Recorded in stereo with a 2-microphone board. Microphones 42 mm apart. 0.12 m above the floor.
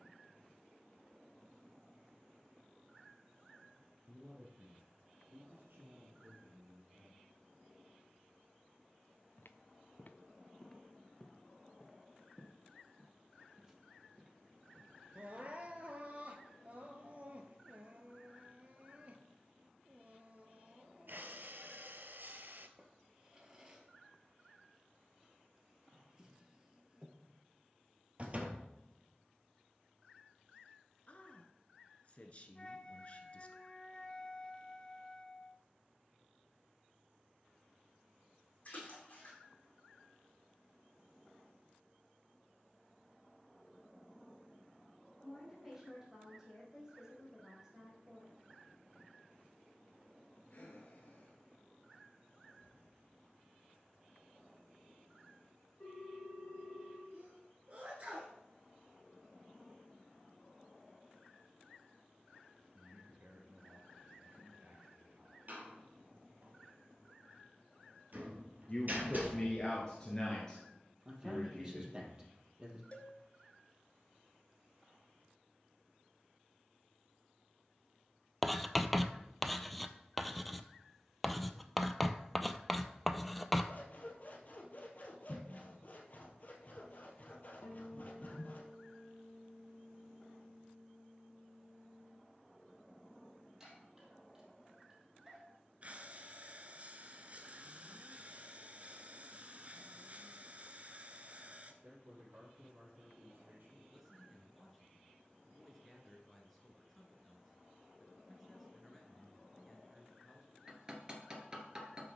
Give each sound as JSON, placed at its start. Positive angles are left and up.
{"t": 4.1, "sound": "a man speaking", "side_deg": -5, "distance_m": 1.3}
{"t": 9.4, "sound": "footsteps", "side_deg": 85, "distance_m": 0.7}
{"t": 15.2, "sound": "crying", "side_deg": -40, "distance_m": 1.2}
{"t": 21.1, "sound": "breathing", "side_deg": -65, "distance_m": 0.9}
{"t": 22.8, "sound": "a drawer", "side_deg": -20, "distance_m": 1.7}
{"t": 28.2, "sound": "a door slam", "side_deg": -35, "distance_m": 1.8}
{"t": 31.1, "sound": "a man speaking", "side_deg": 35, "distance_m": 1.3}
{"t": 32.5, "sound": "a flute", "side_deg": 25, "distance_m": 0.6}
{"t": 38.6, "sound": "a splash", "side_deg": 40, "distance_m": 5.5}
{"t": 45.2, "sound": "a woman speaking", "side_deg": -10, "distance_m": 5.5}
{"t": 50.5, "sound": "breathing", "side_deg": 40, "distance_m": 3.0}
{"t": 55.8, "sound": "a ringtone", "side_deg": 25, "distance_m": 5.5}
{"t": 57.1, "sound": "a sneeze", "side_deg": -35, "distance_m": 2.0}
{"t": 62.7, "sound": "a man speaking", "side_deg": -55, "distance_m": 3.0}
{"t": 65.5, "sound": "a door slam", "side_deg": -50, "distance_m": 2.5}
{"t": 68.7, "sound": "a man speaking", "side_deg": 15, "distance_m": 2.0}
{"t": 71.0, "sound": "a man speaking", "side_deg": -25, "distance_m": 3.5}
{"t": 72.9, "sound": "a cowbell", "side_deg": 35, "distance_m": 1.3}
{"t": 78.4, "sound": "writing", "side_deg": 5, "distance_m": 0.6}
{"t": 83.7, "sound": "scissors", "side_deg": 45, "distance_m": 1.8}
{"t": 87.6, "sound": "a guitar", "side_deg": 60, "distance_m": 2.5}
{"t": 93.6, "sound": "a chime", "side_deg": -15, "distance_m": 4.5}
{"t": 95.8, "sound": "breathing", "side_deg": -40, "distance_m": 1.0}
{"t": 101.8, "sound": "a man speaking", "side_deg": -65, "distance_m": 4.5}
{"t": 103.9, "sound": "a man speaking", "side_deg": 0, "distance_m": 1.8}
{"t": 110.7, "sound": "hammering", "side_deg": -20, "distance_m": 2.0}